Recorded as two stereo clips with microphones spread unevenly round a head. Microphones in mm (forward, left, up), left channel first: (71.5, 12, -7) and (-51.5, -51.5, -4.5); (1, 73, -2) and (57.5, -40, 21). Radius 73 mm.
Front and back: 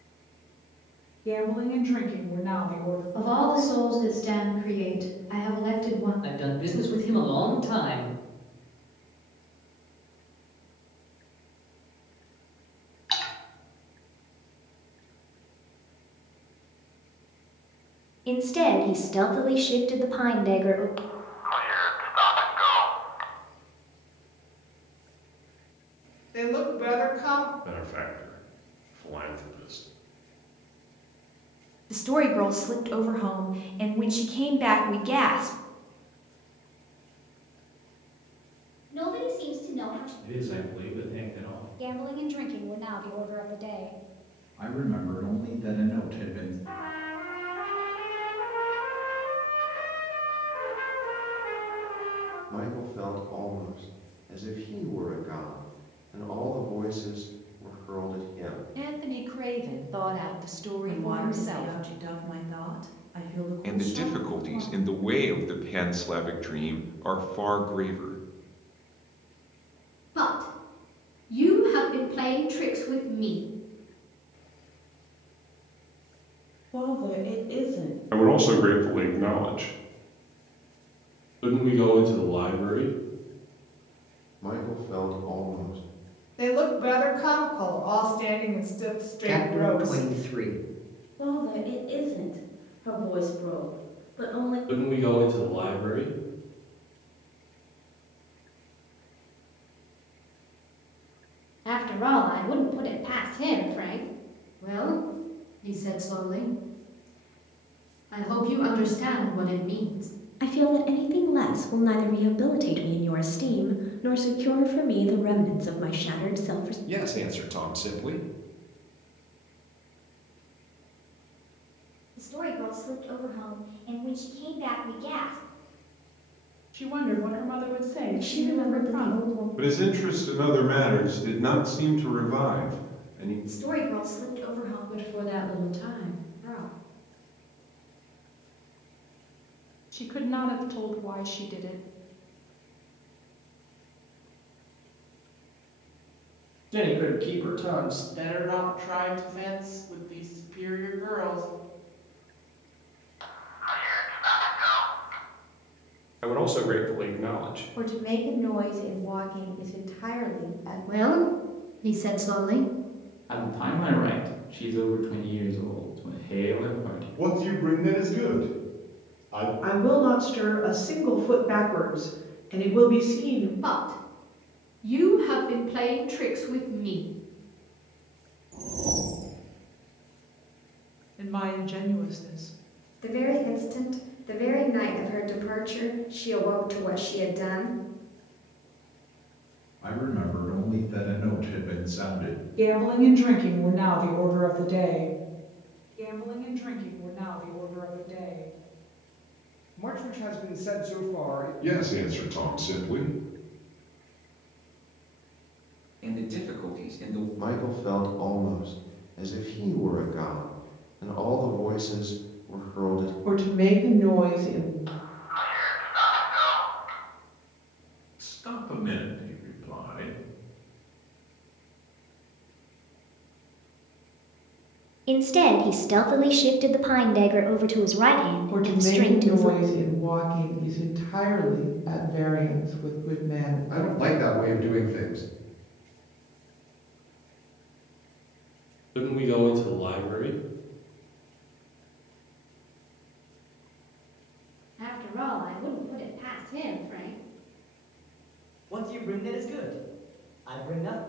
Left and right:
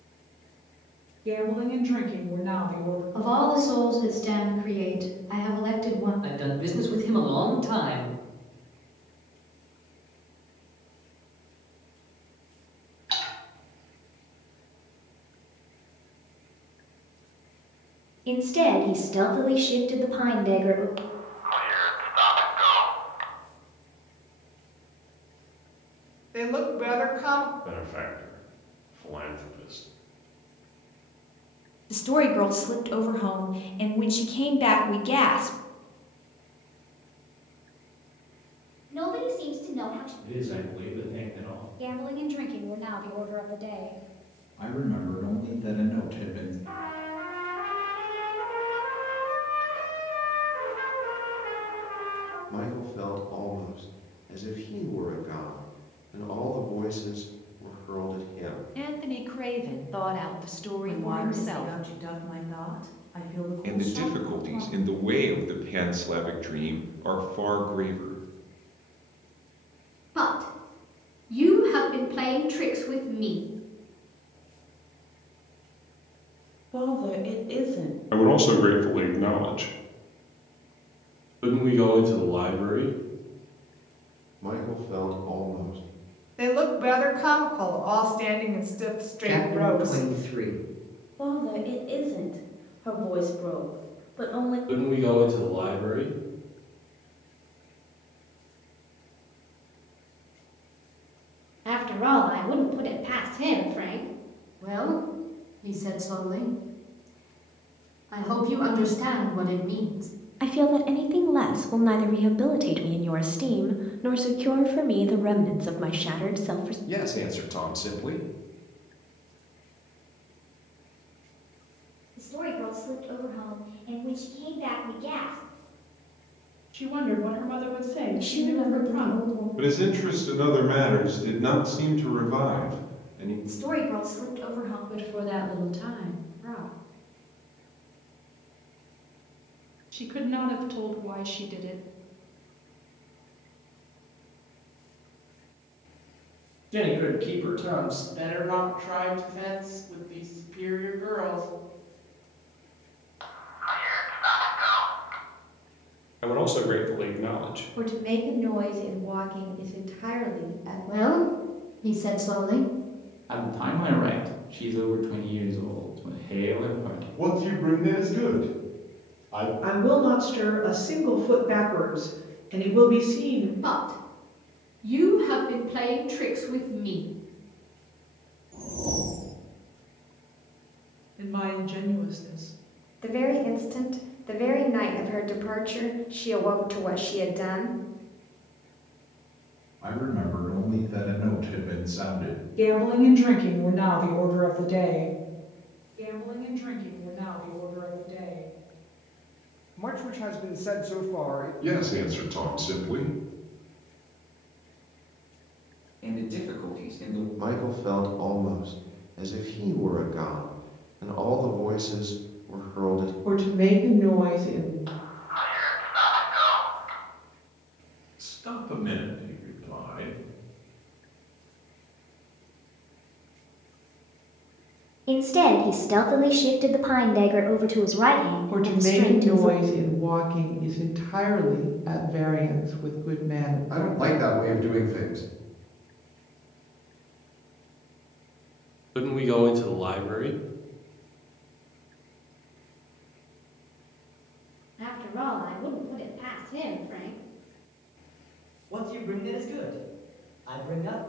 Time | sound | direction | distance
1.2 | a woman speaking | 35° right | 1.0 m
3.1 | a woman speaking | straight ahead | 1.7 m
6.2 | a man speaking | 15° right | 1.7 m
13.1 | a splash | 60° right | 1.1 m
18.3 | a woman speaking | 60° right | 0.9 m
21.0 | a man speaking | 50° right | 0.5 m
26.3 | a woman speaking | 20° left | 1.1 m
27.6 | a man speaking | 150° right | 0.9 m
31.9 | a woman speaking | 120° left | 0.6 m
38.9 | a woman speaking | 20° left | 1.6 m
40.2 | a man speaking | 130° right | 1.2 m
41.8 | a woman speaking | 110° right | 0.6 m
44.6 | a man speaking | 130° left | 1.2 m
46.6 | a trumpet | 30° right | 1.5 m
52.5 | a man speaking | 125° left | 0.6 m
58.8 | a woman speaking | 170° left | 0.5 m
60.9 | a woman speaking | 175° right | 0.9 m
63.6 | a man speaking | 60° right | 0.6 m
70.2 | a woman speaking | 20° left | 2.0 m
76.7 | a woman speaking | 65° left | 0.7 m
78.1 | a man speaking | 130° left | 0.5 m
81.4 | a man speaking | 5° left | 1.0 m
84.4 | a man speaking | 30° right | 0.8 m
86.4 | a woman speaking | 30° left | 0.9 m
89.2 | a man speaking | 65° right | 1.3 m
91.2 | a woman speaking | 40° left | 1.0 m
94.7 | a man speaking | 15° right | 2 m
101.7 | a woman speaking | 25° right | 1.0 m
104.6 | a woman speaking | 5° left | 1.2 m
110.4 | a woman speaking | 20° left | 0.7 m
116.9 | a man speaking | 165° left | 0.6 m
122.2 | a woman speaking | 115° right | 1.3 m
126.7 | a woman speaking | 90° right | 0.9 m
128.1 | a woman speaking | 110° left | 0.6 m
129.6 | a man speaking | 85° right | 1.1 m
133.4 | a woman speaking | 30° left | 1.4 m
134.9 | a woman speaking | 20° left | 1.9 m
139.9 | a woman speaking | 40° right | 0.8 m
146.7 | a man speaking | 100° right | 1.3 m
148.2 | a woman speaking | 115° right | 1.7 m
153.2 | a man speaking | 20° left | 1.6 m
156.2 | a man speaking | 125° left | 0.9 m
157.8 | a woman speaking | 40° right | 1.1 m
160.9 | a woman speaking | 175° left | 0.8 m
163.3 | a man speaking | 15° right | 1.1 m
167.2 | a man speaking | 135° right | 2 m
169.6 | a woman speaking | 55° right | 1.4 m
173.6 | a woman speaking | 70° right | 2 m
178.5 | a whoosh | 115° right | 0.6 m
181.2 | a woman speaking | 60° right | 0.9 m
183.0 | a woman speaking | 40° left | 0.9 m
189.8 | a man speaking | 5° left | 1.2 m
192.6 | a woman speaking | 155° left | 2.0 m
196.0 | a woman speaking | 70° right | 1.8 m
199.8 | a man speaking | 55° left | 0.5 m
201.6 | a man speaking | 15° right | 1.9 m
206.0 | a man speaking | 170° right | 1.1 m
207.4 | a man speaking | 10° right | 0.7 m
213.2 | a woman speaking | 135° right | 1.5 m
214.9 | a man speaking | 15° right | 1.8 m
218.2 | a man speaking | 45° right | 1.4 m
225.1 | a woman speaking | 140° right | 0.5 m
228.5 | a woman speaking | 35° left | 0.6 m
233.7 | a man speaking | 5° left | 1.1 m
238.9 | a man speaking | 40° left | 0.7 m
244.8 | a woman speaking | 150° left | 1.9 m
248.7 | a man speaking | 60° right | 2.0 m